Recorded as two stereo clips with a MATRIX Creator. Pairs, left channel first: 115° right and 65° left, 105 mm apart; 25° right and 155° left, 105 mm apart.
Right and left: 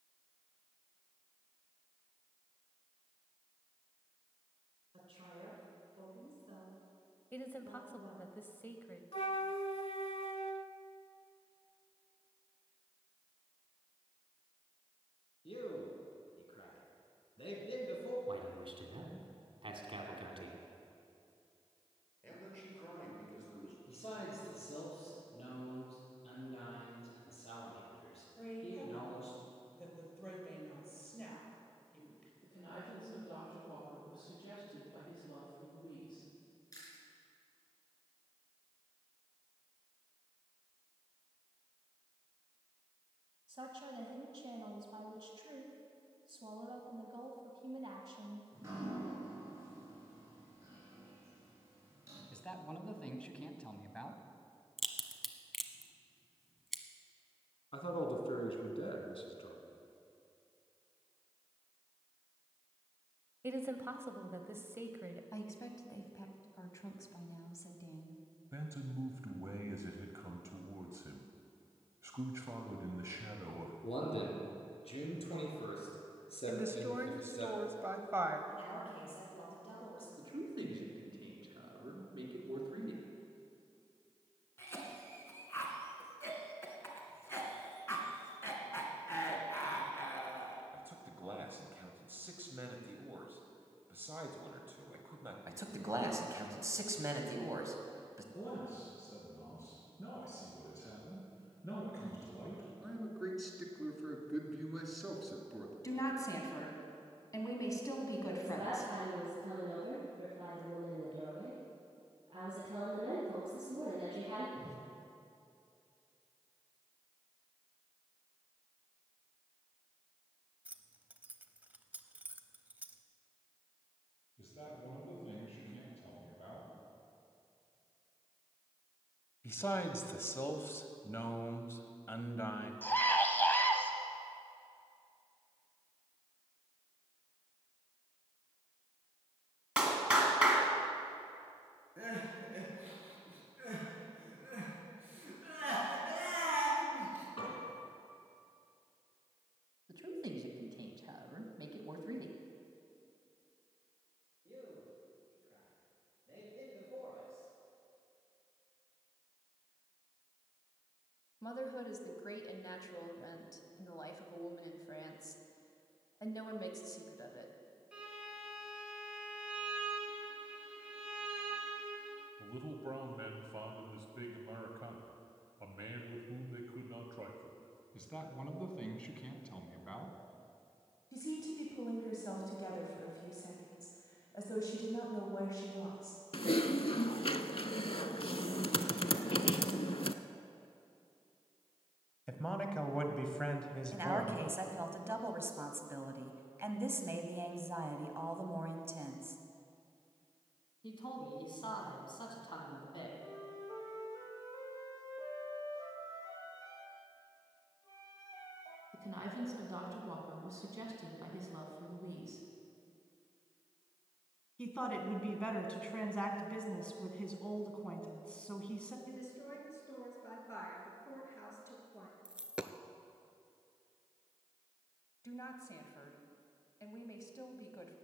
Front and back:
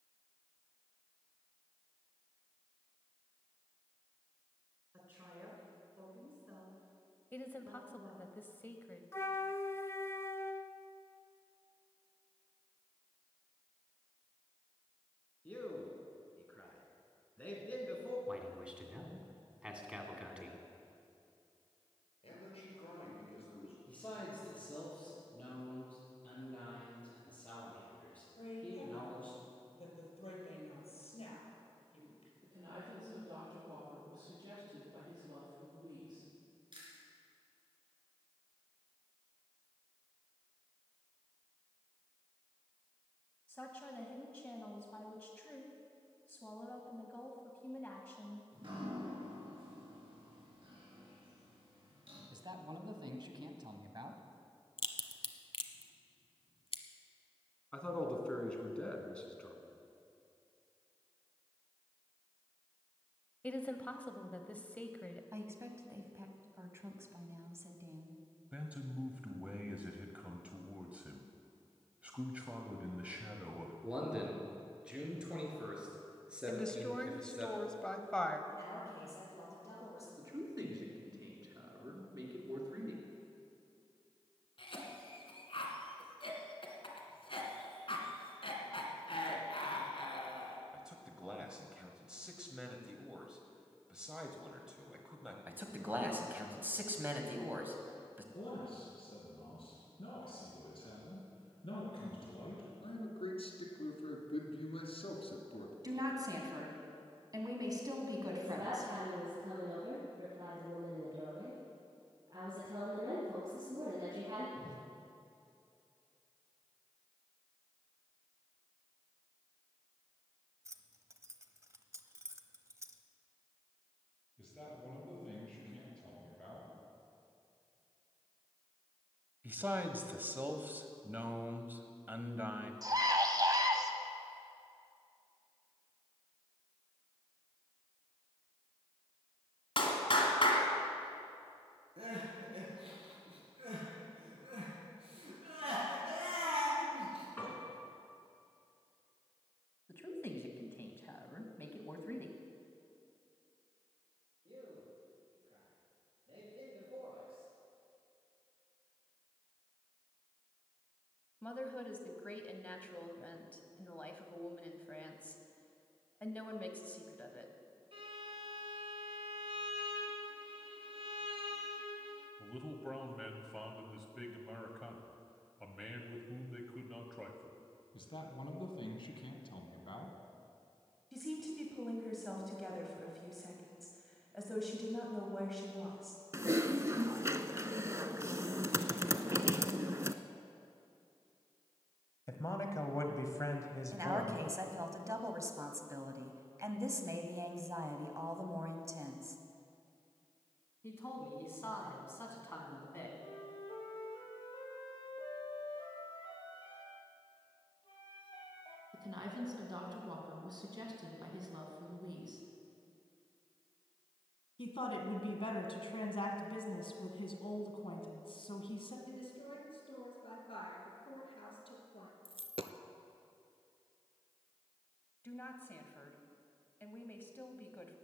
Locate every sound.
4.9 s a woman speaking: 100° left, 3 m
7.3 s a woman speaking: 70° right, 1.0 m
9.1 s a flute: 85° right, 0.6 m
15.4 s a man speaking: 95° right, 2.5 m
18.3 s a man speaking: 80° left, 2 m
22.2 s a man speaking: 45° right, 6.5 m
23.9 s a man speaking: 100° right, 6.5 m
28.4 s a woman speaking: 40° right, 5.5 m
32.4 s a woman speaking: 160° right, 6 m
36.7 s chewing: 170° right, 4.5 m
43.5 s a woman speaking: 55° left, 1.5 m
48.5 s dripping: 125° left, 5 m
52.3 s a man speaking: 170° left, 1.3 m
54.8 s a crack: 25° right, 1.0 m
57.7 s a man speaking: 100° right, 1.9 m
63.4 s a woman speaking: 40° left, 1.0 m
65.3 s a woman speaking: 155° right, 1.5 m
68.5 s a man speaking: 95° left, 1.0 m
73.8 s a man speaking: 120° right, 3.5 m
76.5 s a woman speaking: 50° left, 1.1 m
78.5 s a woman speaking: 80° right, 5.5 m
80.2 s a man speaking: 110° left, 3 m
84.6 s a cough: 50° right, 3 m
90.7 s a man speaking: 90° left, 1.3 m
95.5 s a man speaking: 100° left, 1.7 m
98.3 s a man speaking: 55° right, 4 m
102.8 s a man speaking: 20° right, 2.5 m
105.8 s a woman speaking: 160° right, 2.5 m
108.3 s a woman speaking: 105° left, 4.5 m
114.5 s a whoosh: 165° right, 1.3 m
120.7 s keys jangling: 130° left, 0.7 m
124.4 s a man speaking: 100° right, 6 m
129.4 s a man speaking: 150° right, 1.0 m
132.8 s a scream: 175° right, 1.5 m
139.8 s a clap: 10° right, 2.5 m
142.0 s crying: 140° left, 4 m
147.4 s a piano: 90° right, 3.5 m
149.9 s a man speaking: 40° left, 1.4 m
154.4 s a man speaking: 130° left, 5.5 m
161.4 s a woman speaking: 90° right, 1.4 m
167.9 s a violin: 145° left, 2 m
172.4 s a man speaking: 70° left, 1.1 m
177.9 s a man speaking: 35° right, 1.8 m
181.1 s a woman speaking: 110° right, 1.7 m
186.3 s typing on a keyboard: 140° right, 0.5 m
192.3 s a man speaking: 40° right, 1.4 m
193.9 s a woman speaking: 120° left, 1.3 m
200.8 s a man speaking: 85° right, 2.5 m
203.2 s a flute: 60° right, 3 m
208.9 s a woman speaking: 120° left, 2.5 m
214.6 s a woman speaking: 35° right, 2.0 m
219.1 s a woman speaking: 50° right, 4 m
222.2 s a dropped coin: 145° left, 0.6 m
225.2 s a woman speaking: 80° right, 1.4 m